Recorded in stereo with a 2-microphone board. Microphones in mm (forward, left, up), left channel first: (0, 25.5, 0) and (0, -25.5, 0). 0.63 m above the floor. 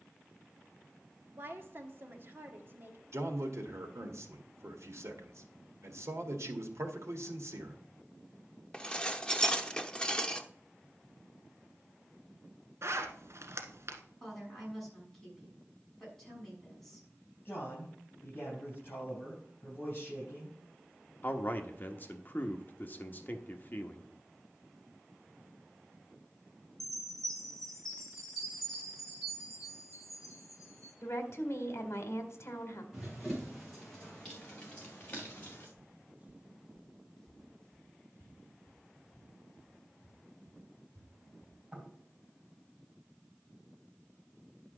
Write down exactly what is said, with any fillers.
John looked at her earnestly for a few seconds and saw that she was perfectly sincere. Father, I must not keep you, but tell me this. John, began Ruth Tolliver, her voice shaking. How right events had proved this instinctive feeling. Direct to me at my aunt's townhouse.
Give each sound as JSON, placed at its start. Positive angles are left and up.
{"t": 1.3, "sound": "a woman speaking", "side_deg": -45, "distance_m": 1.5}
{"t": 3.1, "sound": "a man speaking", "side_deg": -70, "distance_m": 1.7}
{"t": 8.7, "sound": "dishes clattering", "side_deg": 15, "distance_m": 0.8}
{"t": 12.8, "sound": "a zipper", "side_deg": -60, "distance_m": 1.4}
{"t": 14.2, "sound": "a woman speaking", "side_deg": 10, "distance_m": 6.0}
{"t": 17.4, "sound": "a man speaking", "side_deg": 45, "distance_m": 6.0}
{"t": 21.2, "sound": "a man speaking", "side_deg": 35, "distance_m": 1.0}
{"t": 26.8, "sound": "a chime", "side_deg": 10, "distance_m": 6.0}
{"t": 31.0, "sound": "a woman speaking", "side_deg": 60, "distance_m": 1.8}
{"t": 32.9, "sound": "running footsteps", "side_deg": -5, "distance_m": 2.5}
{"t": 35.8, "sound": "footsteps", "side_deg": -50, "distance_m": 1.1}
{"t": 41.7, "sound": "knocking", "side_deg": -15, "distance_m": 4.5}